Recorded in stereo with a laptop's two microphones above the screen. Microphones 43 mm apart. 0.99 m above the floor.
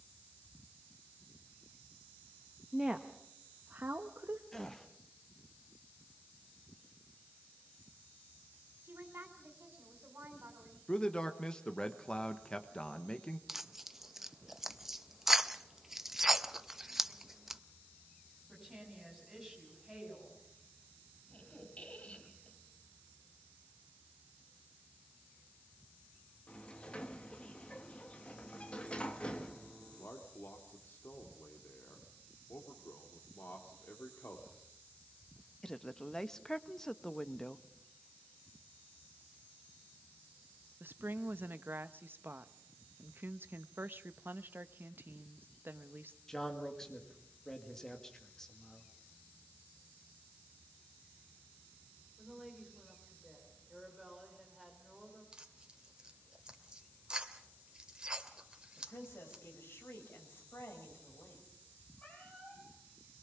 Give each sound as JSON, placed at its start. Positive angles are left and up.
{"t": 2.7, "sound": "a woman speaking", "side_deg": -10, "distance_m": 0.8}
{"t": 4.5, "sound": "a gasp", "side_deg": 10, "distance_m": 1.6}
{"t": 8.8, "sound": "a woman speaking", "side_deg": -65, "distance_m": 3.5}
{"t": 10.9, "sound": "a man speaking", "side_deg": 20, "distance_m": 1.0}
{"t": 13.5, "sound": "tearing paper", "side_deg": -10, "distance_m": 0.5}
{"t": 18.5, "sound": "a woman speaking", "side_deg": -10, "distance_m": 7.0}
{"t": 21.3, "sound": "a squeak", "side_deg": 30, "distance_m": 3.5}
{"t": 26.5, "sound": "a sliding door", "side_deg": 25, "distance_m": 1.1}
{"t": 30.0, "sound": "a man speaking", "side_deg": 75, "distance_m": 1.9}
{"t": 35.6, "sound": "a woman speaking", "side_deg": 10, "distance_m": 1.0}
{"t": 40.8, "sound": "a woman speaking", "side_deg": -55, "distance_m": 0.7}
{"t": 46.3, "sound": "a man speaking", "side_deg": 10, "distance_m": 2.0}
{"t": 52.2, "sound": "a woman speaking", "side_deg": 0, "distance_m": 4.5}
{"t": 55.3, "sound": "tearing paper", "side_deg": -20, "distance_m": 2.0}
{"t": 58.8, "sound": "a woman speaking", "side_deg": 85, "distance_m": 5.5}
{"t": 62.0, "sound": "a cat meowing", "side_deg": 35, "distance_m": 5.5}